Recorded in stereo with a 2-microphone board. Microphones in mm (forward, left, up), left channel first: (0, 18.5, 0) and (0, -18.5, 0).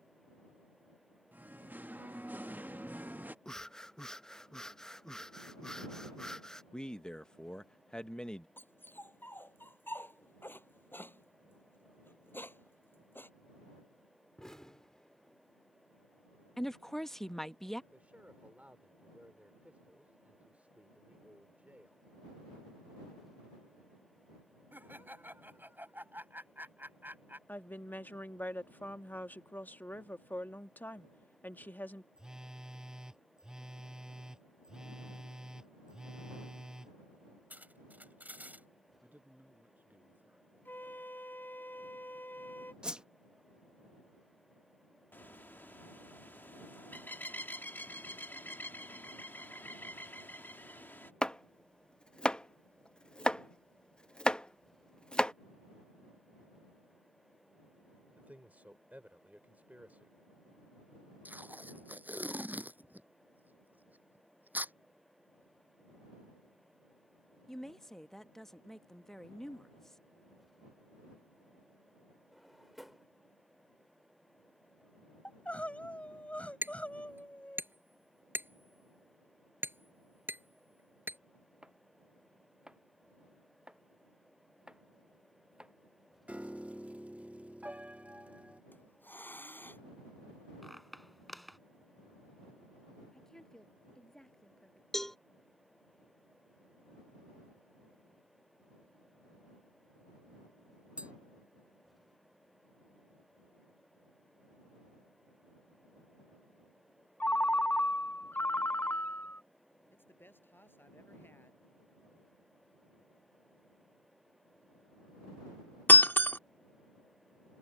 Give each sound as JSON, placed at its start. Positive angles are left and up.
{"t": 1.3, "sound": "singing", "side_deg": -60}
{"t": 3.5, "sound": "breathing", "side_deg": 15}
{"t": 6.7, "sound": "a man speaking", "side_deg": 25}
{"t": 8.6, "sound": "a dog barking", "side_deg": 85}
{"t": 14.4, "sound": "an explosion", "side_deg": 15}
{"t": 16.6, "sound": "a woman speaking", "side_deg": 10}
{"t": 17.9, "sound": "a man speaking", "side_deg": -45}
{"t": 24.7, "sound": "laughter", "side_deg": -75}
{"t": 27.5, "sound": "a woman speaking", "side_deg": 60}
{"t": 32.2, "sound": "a phone buzzing", "side_deg": -20}
{"t": 37.5, "sound": "cutlery clinking", "side_deg": -60}
{"t": 39.0, "sound": "a man speaking", "side_deg": -60}
{"t": 40.6, "sound": "a flute", "side_deg": 75}
{"t": 42.8, "sound": "a whoosh", "side_deg": -25}
{"t": 45.1, "sound": "a bird", "side_deg": 75}
{"t": 51.2, "sound": "chopping", "side_deg": 25}
{"t": 58.2, "sound": "a man speaking", "side_deg": -55}
{"t": 61.2, "sound": "tape being pulled", "side_deg": -55}
{"t": 67.5, "sound": "a woman speaking", "side_deg": 10}
{"t": 72.3, "sound": "a drawer", "side_deg": -5}
{"t": 75.2, "sound": "crying", "side_deg": 40}
{"t": 76.6, "sound": "hammering", "side_deg": -75}
{"t": 81.6, "sound": "chopping", "side_deg": -25}
{"t": 86.3, "sound": "a piano", "side_deg": -45}
{"t": 88.7, "sound": "a hiss", "side_deg": 75}
{"t": 90.6, "sound": "a squeak", "side_deg": 0}
{"t": 93.1, "sound": "a woman speaking", "side_deg": 15}
{"t": 94.9, "sound": "a cowbell", "side_deg": 10}
{"t": 101.0, "sound": "tapping", "side_deg": -40}
{"t": 107.2, "sound": "a ringtone", "side_deg": 60}
{"t": 109.9, "sound": "a man speaking", "side_deg": 85}
{"t": 115.9, "sound": "breaking glass", "side_deg": 70}